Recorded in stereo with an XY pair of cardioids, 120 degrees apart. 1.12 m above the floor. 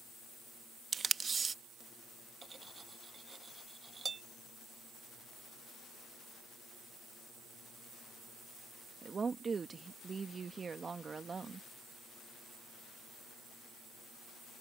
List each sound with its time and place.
0.9 s tape being pulled: 30° right
2.4 s cutlery clinking: 30° right
9.0 s a woman speaking: 30° right